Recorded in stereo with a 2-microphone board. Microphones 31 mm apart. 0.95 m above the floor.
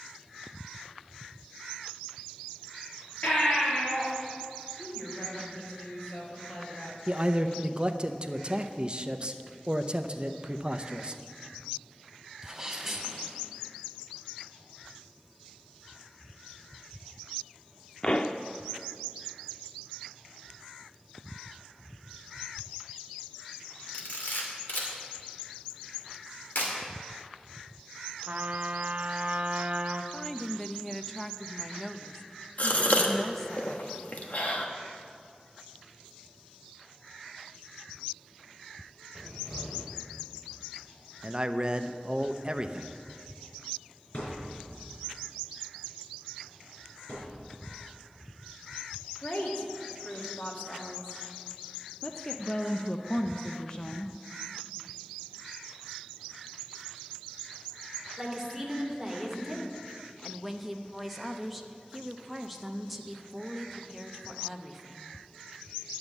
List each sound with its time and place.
3.2 s a baby crying: 70° left (ahead or behind), 5.5 m
4.8 s a woman speaking: 80° left, 4.5 m
7.1 s a man speaking: 30° right (ahead or behind), 0.6 m
12.4 s a sneeze: 15° right (ahead or behind), 2.5 m
18.0 s a pop: 30° left (ahead or behind), 0.5 m
23.9 s a camera shutter: 80° left, 2.5 m
28.3 s a trumpet: 50° right (ahead or behind), 0.6 m
30.1 s a woman speaking: 5° left (ahead or behind), 0.6 m
32.6 s a gasp: 50° left (ahead or behind), 1.1 m
39.1 s a cupboard door: 20° left (ahead or behind), 1.8 m
41.2 s a man speaking: 25° right (ahead or behind), 0.5 m
44.1 s a thud: 45° left (ahead or behind), 4.5 m
49.2 s a woman speaking: 70° left (ahead or behind), 2 m
52.0 s a woman speaking: 25° left (ahead or behind), 0.6 m
58.2 s a woman speaking: 5° right (ahead or behind), 2.5 m
60.2 s a woman speaking: 5° right (ahead or behind), 0.7 m